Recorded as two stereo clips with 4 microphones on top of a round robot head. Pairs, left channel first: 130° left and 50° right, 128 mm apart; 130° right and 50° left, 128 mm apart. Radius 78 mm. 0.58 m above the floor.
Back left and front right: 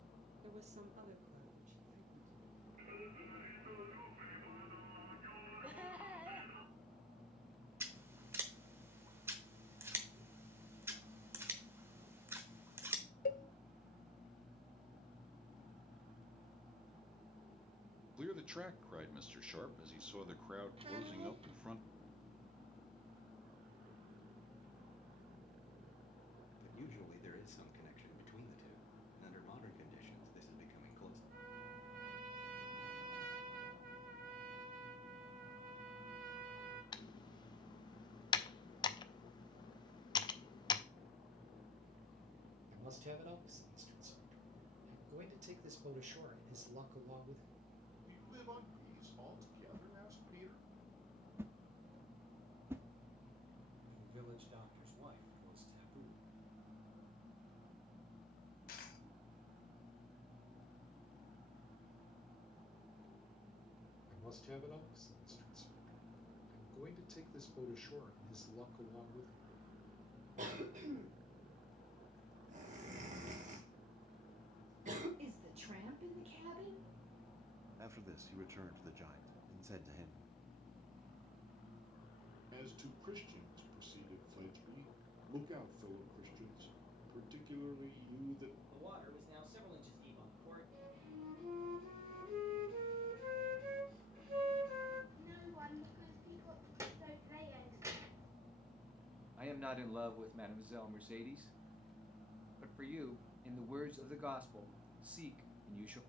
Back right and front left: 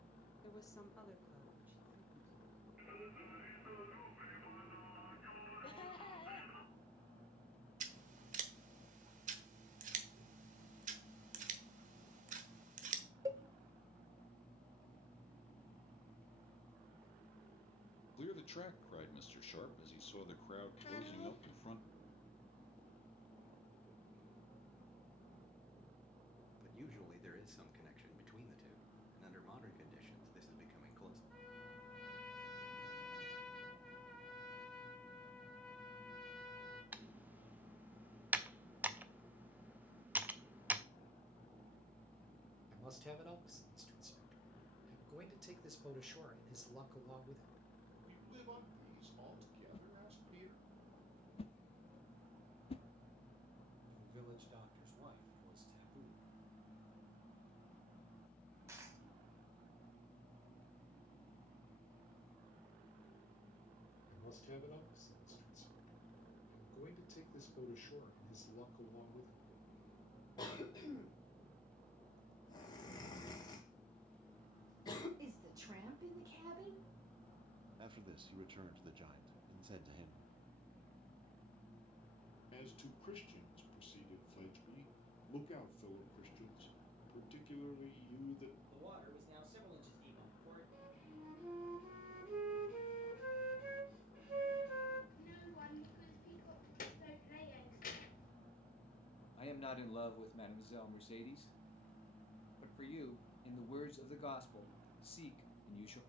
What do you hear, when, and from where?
0.4 s a woman speaking: 90° right, 1.1 m; by 2.6 s 15° right, 3.5 m
2.8 s singing: 35° right, 4 m
5.6 s laughter: 120° right, 1.3 m
7.8 s scissors: 25° left, 1.1 m
13.2 s a cowbell: 115° left, 0.9 m
18.2 s a man speaking: 130° right, 1.1 m
20.8 s a child speaking: 90° right, 0.8 m
26.6 s a man speaking: 135° left, 1.7 m
31.3 s a trumpet: 45° right, 1.5 m
36.9 s typing on a keyboard: 115° left, 0.7 m
42.7 s a man speaking: 40° right, 2.5 m
48.1 s a man speaking: 15° left, 2.5 m
49.7 s a whoosh: 115° right, 0.6 m
53.9 s a man speaking: 5° right, 2.5 m
58.7 s a dropped coin: 120° left, 1.7 m
64.1 s a man speaking: 145° right, 1.6 m
70.4 s a cough: 70° right, 1.9 m
75.2 s a woman speaking: 15° right, 1.8 m
77.8 s a man speaking: 10° left, 0.8 m
82.5 s a man speaking: 95° right, 2.0 m
88.7 s a man speaking: 5° left, 2 m
90.7 s a flute: 30° right, 4.5 m
95.1 s a child speaking: 120° right, 1.7 m
99.4 s a man speaking: 125° right, 1.5 m